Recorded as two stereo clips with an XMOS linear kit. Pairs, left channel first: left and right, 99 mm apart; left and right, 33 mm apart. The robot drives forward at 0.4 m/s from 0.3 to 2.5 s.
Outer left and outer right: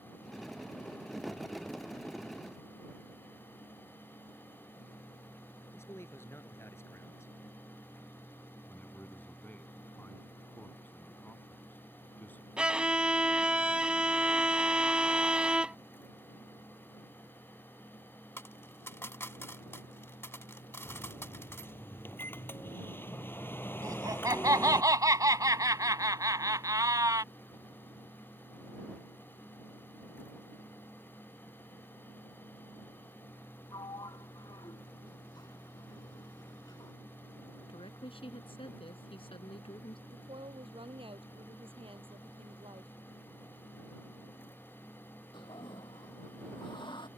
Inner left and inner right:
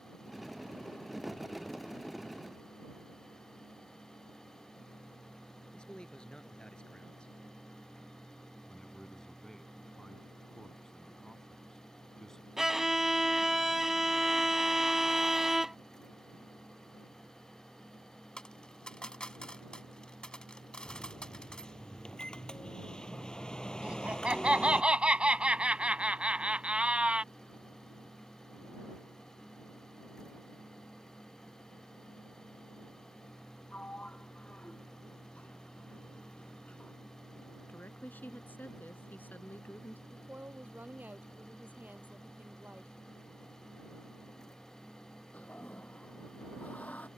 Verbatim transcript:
This belief was not without its grounds. Whenever it is obeyed, find corpse and offerings, discipline. Directly she had said this, he suddenly drew him. The foil was running out into his hands like a thing of life.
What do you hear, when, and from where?
5.7 s a man speaking: 25° left (ahead or behind)
8.7 s a man speaking: 20° left (ahead or behind)
12.6 s a violin: 10° right (ahead or behind)
18.4 s a dropped coin: 25° left (ahead or behind)
20.9 s a microwave: 20° left (ahead or behind)
23.8 s laughter: 35° right (ahead or behind)
33.7 s a sliding door: 45° left (ahead or behind)
37.7 s a woman speaking: 65° left (ahead or behind)
40.1 s a woman speaking: 65° right (ahead or behind)
45.3 s a toilet flushing: 50° left (ahead or behind)